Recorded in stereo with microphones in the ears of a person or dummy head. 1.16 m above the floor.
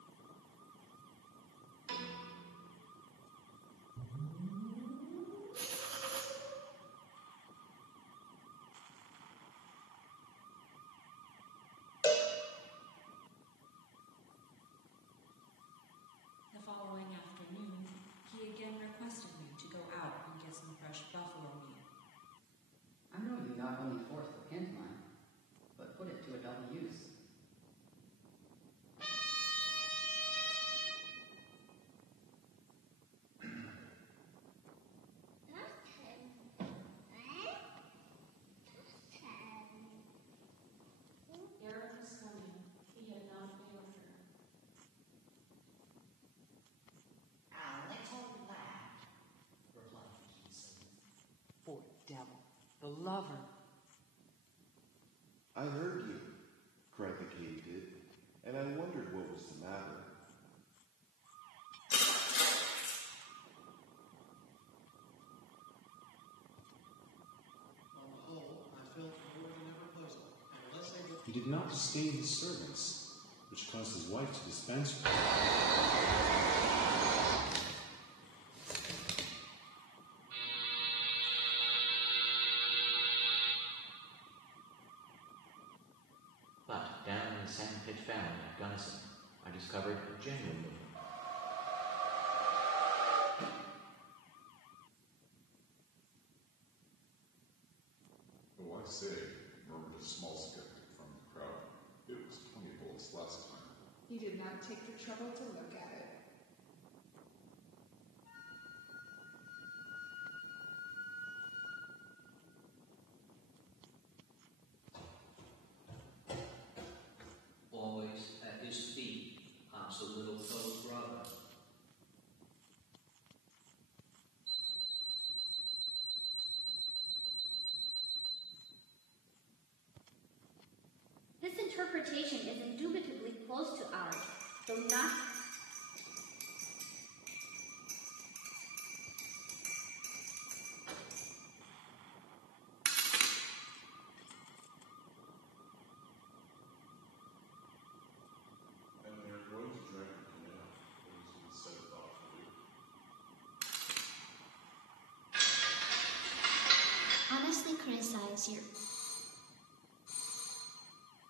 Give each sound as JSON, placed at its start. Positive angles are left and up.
{"t": 1.9, "sound": "a piano", "side_deg": -70, "distance_m": 2.0}
{"t": 4.0, "sound": "a whoosh", "side_deg": -45, "distance_m": 4.0}
{"t": 5.5, "sound": "writing", "side_deg": -25, "distance_m": 0.7}
{"t": 12.0, "sound": "a cowbell", "side_deg": 20, "distance_m": 1.1}
{"t": 16.5, "sound": "a woman speaking", "side_deg": 60, "distance_m": 1.2}
{"t": 23.1, "sound": "a man speaking", "side_deg": -10, "distance_m": 1.7}
{"t": 29.0, "sound": "a trumpet", "side_deg": 5, "distance_m": 0.9}
{"t": 33.4, "sound": "throat clearing", "side_deg": -25, "distance_m": 2.0}
{"t": 35.5, "sound": "a child speaking", "side_deg": -45, "distance_m": 0.9}
{"t": 41.6, "sound": "a woman speaking", "side_deg": -80, "distance_m": 4.5}
{"t": 47.5, "sound": "a man speaking", "side_deg": -20, "distance_m": 3.0}
{"t": 51.7, "sound": "a woman speaking", "side_deg": 10, "distance_m": 0.6}
{"t": 55.6, "sound": "a man speaking", "side_deg": -30, "distance_m": 0.7}
{"t": 61.9, "sound": "crushing", "side_deg": 35, "distance_m": 3.0}
{"t": 67.9, "sound": "a man speaking", "side_deg": 65, "distance_m": 1.6}
{"t": 71.3, "sound": "a man speaking", "side_deg": 25, "distance_m": 0.7}
{"t": 75.0, "sound": "a bird", "side_deg": -70, "distance_m": 1.7}
{"t": 77.5, "sound": "a man speaking", "side_deg": -5, "distance_m": 0.9}
{"t": 80.3, "sound": "a buzzer", "side_deg": -55, "distance_m": 3.5}
{"t": 86.7, "sound": "a man speaking", "side_deg": -25, "distance_m": 1.0}
{"t": 91.0, "sound": "a whoosh", "side_deg": -20, "distance_m": 0.7}
{"t": 93.4, "sound": "a snare drum", "side_deg": -65, "distance_m": 3.5}
{"t": 98.6, "sound": "a man speaking", "side_deg": 20, "distance_m": 1.5}
{"t": 104.1, "sound": "a woman speaking", "side_deg": 25, "distance_m": 1.5}
{"t": 108.2, "sound": "a flute", "side_deg": 80, "distance_m": 1.1}
{"t": 114.9, "sound": "running footsteps", "side_deg": 45, "distance_m": 3.0}
{"t": 117.7, "sound": "a man speaking", "side_deg": 25, "distance_m": 3.5}
{"t": 120.4, "sound": "a dropped coin", "side_deg": -50, "distance_m": 0.9}
{"t": 124.5, "sound": "an alarm clock", "side_deg": -60, "distance_m": 1.2}
{"t": 131.4, "sound": "a woman speaking", "side_deg": -35, "distance_m": 1.0}
{"t": 134.1, "sound": "cutlery clinking", "side_deg": -80, "distance_m": 2.0}
{"t": 140.9, "sound": "a drawer", "side_deg": -50, "distance_m": 0.8}
{"t": 142.8, "sound": "a crack", "side_deg": -35, "distance_m": 0.8}
{"t": 149.0, "sound": "a man speaking", "side_deg": -25, "distance_m": 1.5}
{"t": 153.6, "sound": "a crack", "side_deg": -35, "distance_m": 0.5}
{"t": 155.3, "sound": "a chime", "side_deg": -50, "distance_m": 0.9}
{"t": 157.3, "sound": "a woman speaking", "side_deg": -80, "distance_m": 1.0}
{"t": 158.7, "sound": "a doorbell", "side_deg": 70, "distance_m": 2.5}